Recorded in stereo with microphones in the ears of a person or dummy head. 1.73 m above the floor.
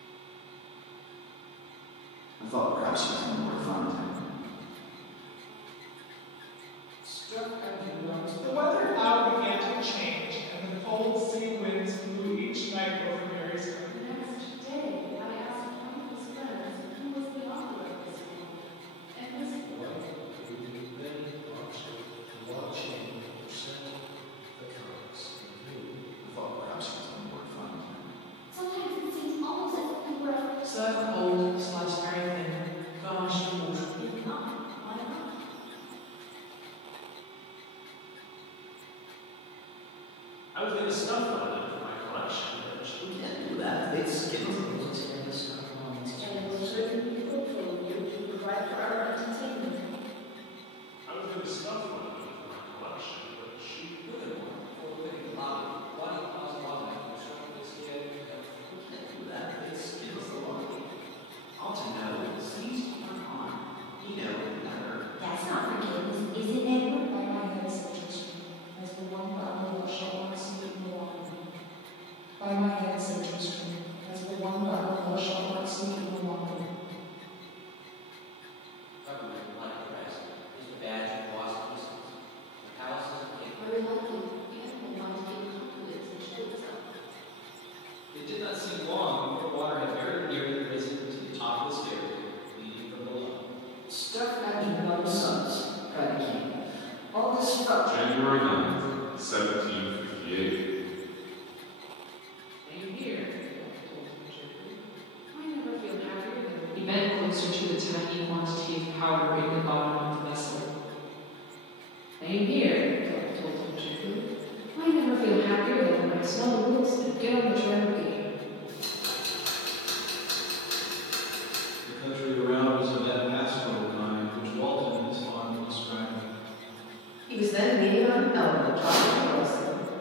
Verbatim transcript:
I thought perhaps you had more fun. Struck at the notes. The weather now began to change, and the cold sea winds blew each night over Mary's country. The next day, I asked one of his friends who was the author of this book, and this boy, who knew many watching, watching the percent the comics include. I thought perhaps you had more fun. Sometimes it seems almost as if we were so cold, slash very thin, gosh, if not, why not? I was going to stuff one of them for my collection, but we can't do that. They'd skip us. And it will certainly be hopeful of you to provide for our entertainment. I was going to stuff one of them for my collection, but she couldn't one. For living lobby, why don't you pause one night and show this kid? We can't do that. They'd skip us the lobby. All to know is these are on. You know, never. That's not forgiveness, is it, Edward? By my head suggestion, as the one bundle of shall not see it no longer. By my head suggestion, as the one bundle of shall not see it no longer. Government like the rest is the badge of lost innocence. The palaces of king. Very likely, people wanted to give confidence and show itself. It did not seem long before water had very nearly risen to the top of the stairway, leading from below. Stuff and no sons, cried the king. All this stuff. January ninth, seventeen fifty-eight. And here, I never feel happier than he bent closer to the tiny quantity of powder in the bottom of the vessel. And here, told him gently, I never feel happier than when I smell the woods and get on the trail again. The country around was of that pastoral kind which Walton and his farm described. He was then leaning on an elbow, talking to us.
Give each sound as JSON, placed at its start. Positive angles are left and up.
{"t": 2.4, "sound": "a man speaking", "side_deg": -10, "distance_m": 1.6}
{"t": 7.0, "sound": "a man speaking", "side_deg": 45, "distance_m": 1.3}
{"t": 8.4, "sound": "a woman speaking", "side_deg": 0, "distance_m": 1.1}
{"t": 13.9, "sound": "a woman speaking", "side_deg": 40, "distance_m": 0.8}
{"t": 19.6, "sound": "a man speaking", "side_deg": -60, "distance_m": 1.0}
{"t": 26.2, "sound": "a man speaking", "side_deg": 30, "distance_m": 0.6}
{"t": 28.5, "sound": "a woman speaking", "side_deg": 20, "distance_m": 0.8}
{"t": 30.6, "sound": "a woman speaking", "side_deg": -15, "distance_m": 1.2}
{"t": 34.0, "sound": "a woman speaking", "side_deg": 35, "distance_m": 1.3}
{"t": 40.5, "sound": "a man speaking", "side_deg": 15, "distance_m": 0.6}
{"t": 43.0, "sound": "a man speaking", "side_deg": 10, "distance_m": 0.5}
{"t": 44.6, "sound": "a man speaking", "side_deg": 50, "distance_m": 0.8}
{"t": 46.2, "sound": "a woman speaking", "side_deg": 35, "distance_m": 1.3}
{"t": 51.1, "sound": "a man speaking", "side_deg": 20, "distance_m": 0.8}
{"t": 54.1, "sound": "a man speaking", "side_deg": 25, "distance_m": 0.8}
{"t": 58.7, "sound": "a man speaking", "side_deg": 25, "distance_m": 1.0}
{"t": 61.6, "sound": "a man speaking", "side_deg": 45, "distance_m": 1.0}
{"t": 65.2, "sound": "a woman speaking", "side_deg": 50, "distance_m": 1.2}
{"t": 67.1, "sound": "a woman speaking", "side_deg": 25, "distance_m": 1.1}
{"t": 72.4, "sound": "a woman speaking", "side_deg": -25, "distance_m": 0.6}
{"t": 79.0, "sound": "a man speaking", "side_deg": 25, "distance_m": 0.9}
{"t": 83.6, "sound": "a woman speaking", "side_deg": -20, "distance_m": 1.3}
{"t": 88.1, "sound": "a man speaking", "side_deg": 0, "distance_m": 1.2}
{"t": 93.9, "sound": "a man speaking", "side_deg": 10, "distance_m": 0.7}
{"t": 97.9, "sound": "a man speaking", "side_deg": -10, "distance_m": 1.5}
{"t": 102.7, "sound": "a woman speaking", "side_deg": -5, "distance_m": 0.7}
{"t": 106.7, "sound": "a woman speaking", "side_deg": -10, "distance_m": 1.6}
{"t": 112.2, "sound": "a woman speaking", "side_deg": 10, "distance_m": 1.2}
{"t": 118.7, "sound": "ticking", "side_deg": 40, "distance_m": 0.5}
{"t": 121.9, "sound": "a man speaking", "side_deg": 30, "distance_m": 1.0}
{"t": 127.3, "sound": "a woman speaking", "side_deg": 15, "distance_m": 1.7}
{"t": 128.8, "sound": "a whoosh", "side_deg": -75, "distance_m": 0.8}